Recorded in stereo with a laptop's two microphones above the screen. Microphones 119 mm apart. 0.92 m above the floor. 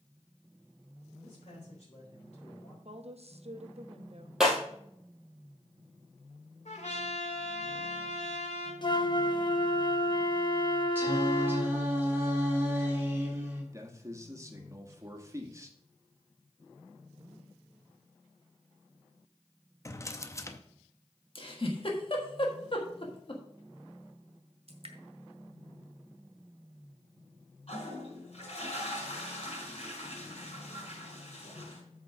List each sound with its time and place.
1.2 s a man speaking: 50° left (ahead or behind), 4 m; by 2.8 s 60° left (ahead or behind), 3.5 m
2.9 s a woman speaking: 60° right (ahead or behind), 0.9 m
4.4 s breaking glass: 5° right (ahead or behind), 2 m
6.7 s a trumpet: 70° left (ahead or behind), 2.5 m
8.8 s a flute: 40° left (ahead or behind), 1.0 m
10.9 s singing: 20° right (ahead or behind), 1.5 m
13.7 s a man speaking: 25° right (ahead or behind), 1.7 m
19.9 s a drawer: 25° left (ahead or behind), 0.5 m
21.4 s a giggle: 45° left (ahead or behind), 1.4 m
24.7 s dripping: 55° right (ahead or behind), 1.1 m
27.7 s a toilet flushing: 55° left (ahead or behind), 5 m